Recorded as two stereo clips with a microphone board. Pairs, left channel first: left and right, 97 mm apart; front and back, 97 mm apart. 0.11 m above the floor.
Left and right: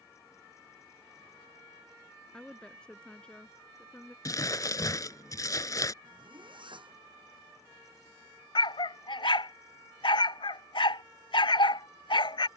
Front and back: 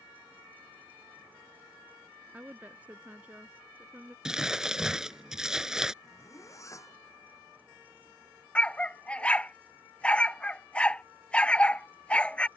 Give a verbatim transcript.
I would bet, said Sancho, that from the...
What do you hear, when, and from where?
2.3 s a woman speaking: 150° left
4.2 s crumpling: 100° left
6.0 s a zipper: 55° right
8.6 s a dog barking: 75° left